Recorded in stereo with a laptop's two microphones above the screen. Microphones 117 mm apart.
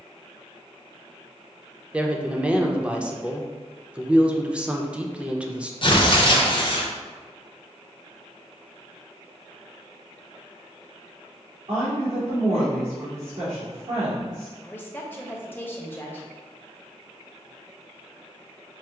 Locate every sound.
1.9 s a woman speaking: 10° right (ahead or behind), 0.7 m
5.8 s tearing paper: 45° left (ahead or behind), 0.7 m
11.7 s a woman speaking: 60° right (ahead or behind), 1.9 m
14.6 s a woman speaking: 20° left (ahead or behind), 1.0 m